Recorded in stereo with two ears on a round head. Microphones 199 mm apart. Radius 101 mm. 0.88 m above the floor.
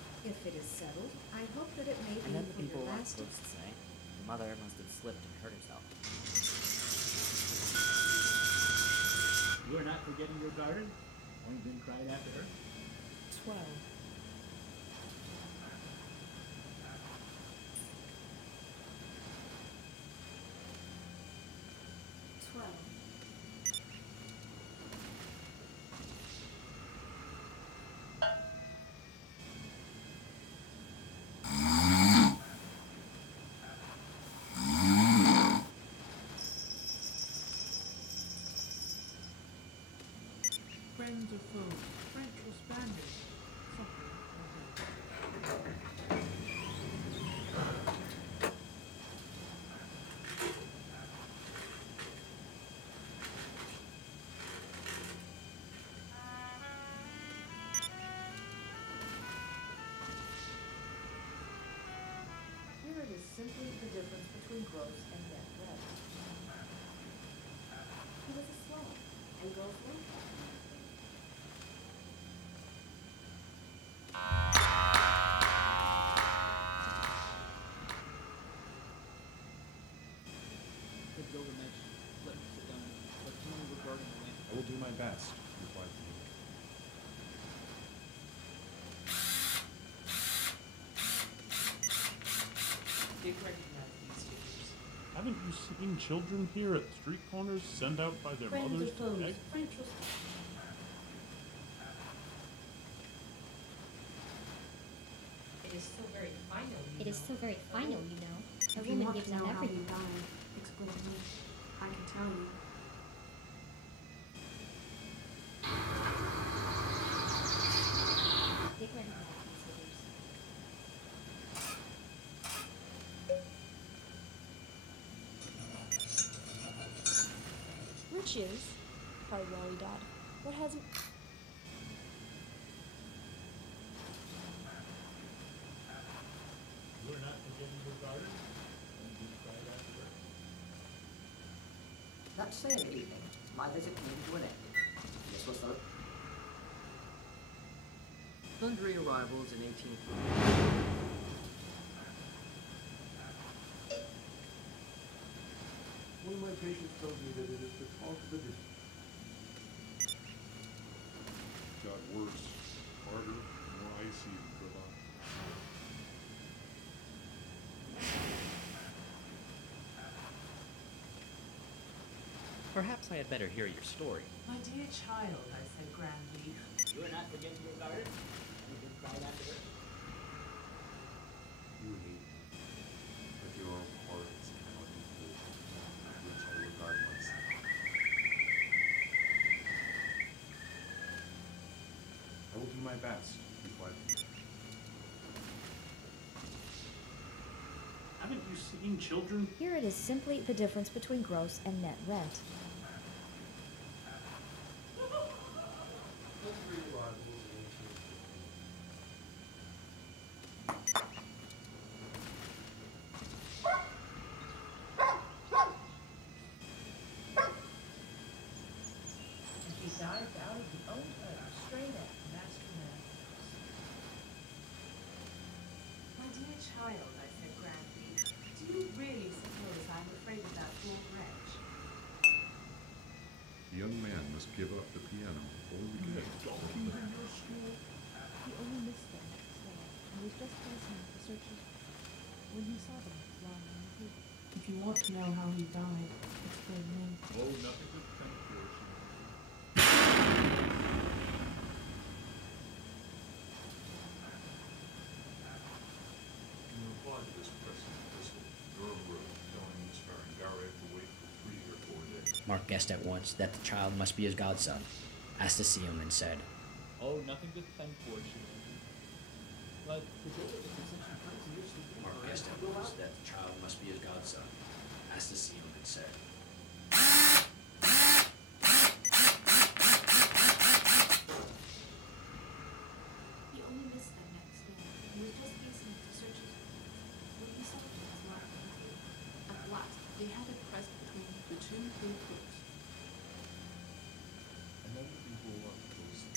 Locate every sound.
0.2 s a woman speaking: 40° left (ahead or behind), 1.5 m
2.2 s a man speaking: 10° right (ahead or behind), 0.8 m
6.0 s a dropped coin: 50° right (ahead or behind), 1.7 m
9.7 s a man speaking: 55° right (ahead or behind), 0.9 m
13.3 s a woman speaking: 30° right (ahead or behind), 0.9 m
17.8 s keys jangling: 35° left (ahead or behind), 1.1 m
22.4 s a woman speaking: 35° left (ahead or behind), 2.5 m
28.2 s a bell: 45° right (ahead or behind), 1.3 m
31.4 s snoring: 50° left (ahead or behind), 0.6 m
36.4 s a bell: 25° right (ahead or behind), 3.5 m
41.0 s a woman speaking: 50° right (ahead or behind), 1.3 m
44.8 s a sliding door: 45° left (ahead or behind), 0.5 m
47.5 s breathing: 35° right (ahead or behind), 3 m
50.0 s cutlery clinking: 70° right (ahead or behind), 1.8 m
56.1 s a trumpet: 55° left (ahead or behind), 2 m
62.8 s a woman speaking: 10° right (ahead or behind), 2 m
68.3 s a woman speaking: 30° left (ahead or behind), 2 m
74.1 s a clap: 75° right (ahead or behind), 0.7 m
81.1 s a man speaking: 25° left (ahead or behind), 0.9 m
84.5 s a man speaking: 30° right (ahead or behind), 0.8 m
89.1 s a drill: 55° left (ahead or behind), 2 m
93.2 s a woman speaking: 30° right (ahead or behind), 2.5 m
95.2 s a man speaking: 25° right (ahead or behind), 0.6 m
98.5 s a woman speaking: 20° right (ahead or behind), 3 m
100.0 s a gunshot: 30° right (ahead or behind), 1.8 m
105.6 s a woman speaking: 30° right (ahead or behind), 4 m
107.0 s a woman speaking: 25° right (ahead or behind), 0.8 m
108.8 s a woman speaking: 70° right (ahead or behind), 1.8 m
115.6 s a bird: 55° right (ahead or behind), 3 m
118.8 s a woman speaking: 25° left (ahead or behind), 1.0 m
121.5 s a camera shutter: centre (ahead or behind), 3 m
123.3 s a cowbell: 45° left (ahead or behind), 0.6 m
125.4 s cutlery clinking: 25° left (ahead or behind), 3.5 m
128.1 s a woman speaking: 25° right (ahead or behind), 0.5 m
130.9 s a camera shutter: 80° right, 2.5 m
137.0 s a man speaking: 20° right (ahead or behind), 3 m
142.4 s a man speaking: 75° left (ahead or behind), 1.7 m
144.7 s a flute: 5° right (ahead or behind), 1.6 m
148.6 s a man speaking: 65° right (ahead or behind), 0.8 m
150.1 s a whoosh: 5° left (ahead or behind), 0.9 m
153.9 s a cowbell: 25° left (ahead or behind), 2.0 m
156.2 s a man speaking: centre (ahead or behind), 1.9 m
161.7 s a man speaking: 30° left (ahead or behind), 1.2 m
165.0 s a whoosh: 5° left (ahead or behind), 2.5 m
167.8 s a whoosh: 35° right (ahead or behind), 0.8 m
172.8 s a man speaking: 30° left (ahead or behind), 0.6 m
174.4 s a woman speaking: 75° left (ahead or behind), 2.5 m
176.9 s a man speaking: 10° right (ahead or behind), 3 m
181.8 s a man speaking: 15° right (ahead or behind), 2.5 m
186.3 s a bird: 45° left (ahead or behind), 2.5 m
192.5 s a man speaking: 10° left (ahead or behind), 1.9 m
198.2 s a man speaking: 65° right (ahead or behind), 2.5 m
199.6 s a woman speaking: 30° left (ahead or behind), 0.6 m
205.0 s laughter: 65° right (ahead or behind), 1.9 m
206.4 s a man speaking: 45° right (ahead or behind), 4.5 m
210.7 s a crack: 15° right (ahead or behind), 3 m
213.6 s a dog barking: 20° right (ahead or behind), 0.8 m
219.6 s a woman speaking: 10° left (ahead or behind), 4.5 m
226.2 s a woman speaking: 40° right (ahead or behind), 4 m
232.2 s dishes clattering: 35° left (ahead or behind), 1.0 m
233.7 s a man speaking: 55° right (ahead or behind), 0.7 m
235.9 s a man speaking: 40° right (ahead or behind), 1.2 m
238.4 s a woman speaking: 5° right (ahead or behind), 0.5 m
244.6 s a woman speaking: 30° right (ahead or behind), 1.2 m
247.3 s a man speaking: 60° right (ahead or behind), 1.0 m
249.8 s an explosion: 60° right (ahead or behind), 0.8 m
256.7 s a man speaking: 30° right (ahead or behind), 3.5 m
262.5 s a man speaking: 35° right (ahead or behind), 0.6 m
267.0 s a man speaking: 25° right (ahead or behind), 1.0 m
270.2 s a man speaking: 15° left (ahead or behind), 1.7 m
272.0 s a man speaking: 45° left (ahead or behind), 2.5 m
276.9 s a drill: 10° right (ahead or behind), 0.9 m
281.3 s a gunshot: 60° right (ahead or behind), 1.6 m
283.5 s a woman speaking: 70° right (ahead or behind), 2.5 m
289.5 s a woman speaking: 60° left (ahead or behind), 1.5 m
294.8 s a man speaking: 20° left (ahead or behind), 1.8 m